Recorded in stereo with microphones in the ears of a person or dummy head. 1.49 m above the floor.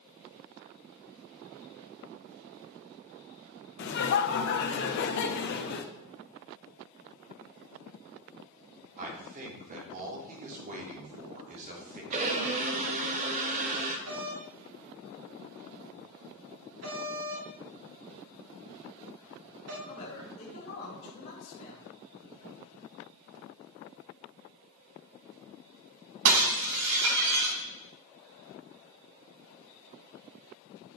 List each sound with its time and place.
3.8 s laughter: 55° left (ahead or behind), 1.3 m
9.0 s a man speaking: 35° right (ahead or behind), 3 m
12.1 s a blender: 35° right (ahead or behind), 1.7 m
14.1 s a doorbell: 75° right (ahead or behind), 3 m
19.9 s a man speaking: 30° left (ahead or behind), 3 m
26.2 s breaking glass: 75° right (ahead or behind), 3.5 m